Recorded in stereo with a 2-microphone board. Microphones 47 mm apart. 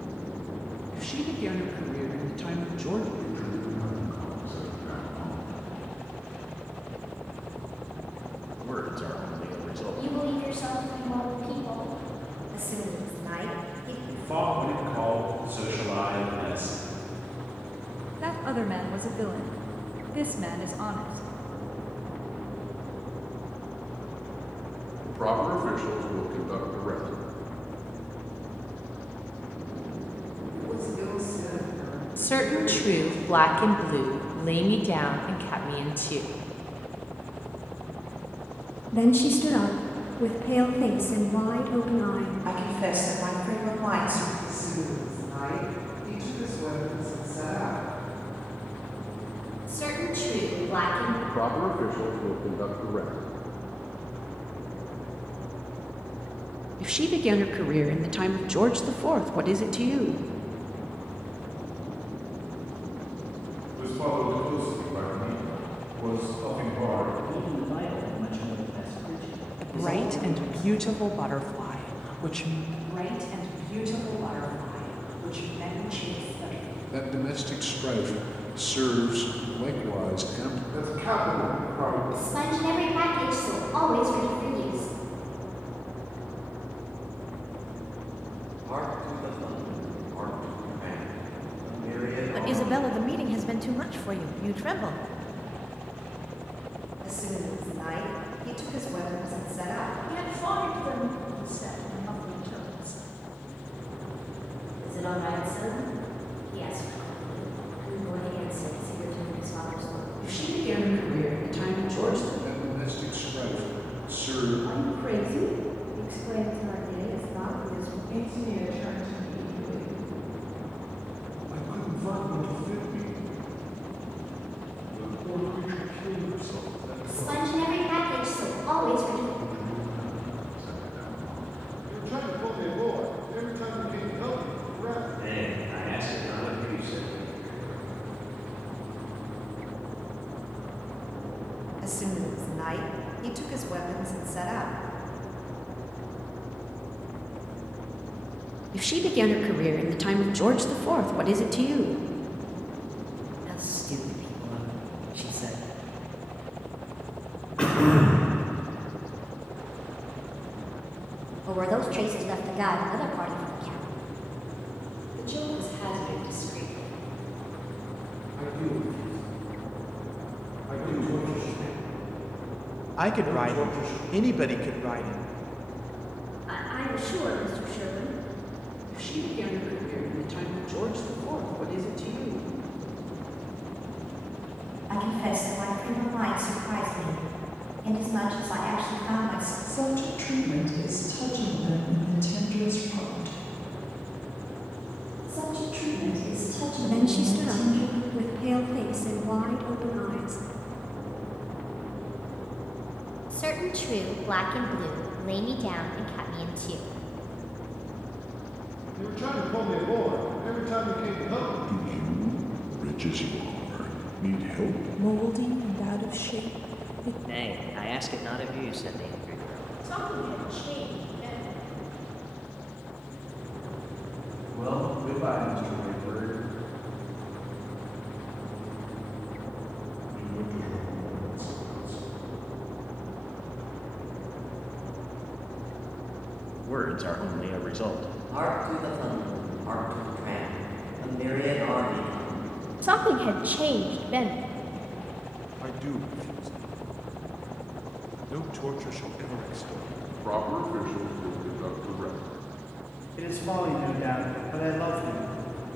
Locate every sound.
0.9 s a woman speaking: 10° left (ahead or behind), 0.8 m
3.2 s a man speaking: 50° left (ahead or behind), 2.5 m
8.6 s a man speaking: centre (ahead or behind), 1.0 m
10.0 s a woman speaking: 30° left (ahead or behind), 2 m
12.5 s a woman speaking: 50° right (ahead or behind), 1.4 m
14.1 s a man speaking: 50° right (ahead or behind), 1.7 m
18.2 s a woman speaking: 35° right (ahead or behind), 0.6 m
25.0 s a man speaking: 5° right (ahead or behind), 1.4 m
30.5 s a woman speaking: 55° right (ahead or behind), 2.5 m
32.2 s a woman speaking: 45° left (ahead or behind), 0.7 m
38.9 s a woman speaking: 55° left (ahead or behind), 1.0 m
42.5 s a woman speaking: 35° right (ahead or behind), 1.8 m
44.4 s a woman speaking: 10° right (ahead or behind), 2 m
49.7 s a woman speaking: 45° left (ahead or behind), 2 m
51.2 s a man speaking: 60° left (ahead or behind), 0.6 m
56.8 s a woman speaking: 15° right (ahead or behind), 0.5 m
63.7 s a man speaking: 60° right (ahead or behind), 3 m
67.2 s a man speaking: 50° left (ahead or behind), 1.9 m
69.6 s a woman speaking: 10° left (ahead or behind), 0.6 m
72.7 s a woman speaking: 15° right (ahead or behind), 2.5 m
76.9 s a man speaking: centre (ahead or behind), 0.9 m
80.7 s a man speaking: 55° right (ahead or behind), 2.0 m
82.1 s a woman speaking: 15° right (ahead or behind), 2.5 m
88.6 s a man speaking: 70° right (ahead or behind), 3.5 m
92.3 s a woman speaking: centre (ahead or behind), 0.6 m
97.0 s a woman speaking: 15° right (ahead or behind), 1.3 m
100.1 s a woman speaking: 30° left (ahead or behind), 1.8 m
104.8 s a woman speaking: 40° left (ahead or behind), 3.5 m
110.2 s a woman speaking: 5° left (ahead or behind), 3.5 m
112.4 s a man speaking: 50° right (ahead or behind), 1.8 m
114.7 s a woman speaking: 40° right (ahead or behind), 2.0 m
118.1 s a woman speaking: 25° left (ahead or behind), 2 m
121.5 s a man speaking: 30° right (ahead or behind), 2.5 m
125.0 s a man speaking: 50° left (ahead or behind), 3 m
127.0 s a woman speaking: 20° right (ahead or behind), 3 m
129.4 s a man speaking: 35° right (ahead or behind), 2.5 m
131.9 s a man speaking: 55° right (ahead or behind), 2.5 m
135.2 s a man speaking: 75° right (ahead or behind), 2.5 m
141.8 s a woman speaking: centre (ahead or behind), 0.9 m
148.7 s a woman speaking: centre (ahead or behind), 0.7 m
153.5 s a man speaking: 40° right (ahead or behind), 1.0 m
157.6 s throat clearing: 20° left (ahead or behind), 1.5 m
161.5 s a woman speaking: 20° right (ahead or behind), 1.0 m
165.2 s a woman speaking: 50° left (ahead or behind), 2 m
168.4 s a man speaking: 40° right (ahead or behind), 3.5 m
170.7 s a man speaking: 25° left (ahead or behind), 1.1 m
173.0 s a man speaking: 10° left (ahead or behind), 0.6 m
176.5 s a woman speaking: 10° left (ahead or behind), 1.9 m
178.9 s a woman speaking: 15° left (ahead or behind), 3 m
184.9 s a woman speaking: 30° right (ahead or behind), 2.5 m
189.7 s a woman speaking: 60° left (ahead or behind), 1.7 m
195.3 s a woman speaking: 30° right (ahead or behind), 2 m
196.9 s a woman speaking: 15° right (ahead or behind), 1.2 m
203.3 s a woman speaking: 30° left (ahead or behind), 0.7 m
209.0 s a man speaking: 25° left (ahead or behind), 1.1 m
211.7 s a man speaking: centre (ahead or behind), 0.9 m
215.0 s a woman speaking: 65° left (ahead or behind), 0.6 m
217.2 s a man speaking: centre (ahead or behind), 0.7 m
219.8 s a woman speaking: 15° left (ahead or behind), 2 m
224.5 s a man speaking: 20° right (ahead or behind), 1.7 m
230.2 s a man speaking: 50° right (ahead or behind), 2 m
236.7 s a man speaking: 20° left (ahead or behind), 0.6 m
238.3 s a man speaking: 60° right (ahead or behind), 1.8 m
242.8 s a woman speaking: 35° right (ahead or behind), 0.5 m
245.6 s a man speaking: centre (ahead or behind), 0.7 m
250.1 s a man speaking: 30° right (ahead or behind), 1.2 m
253.2 s a man speaking: 55° left (ahead or behind), 1.4 m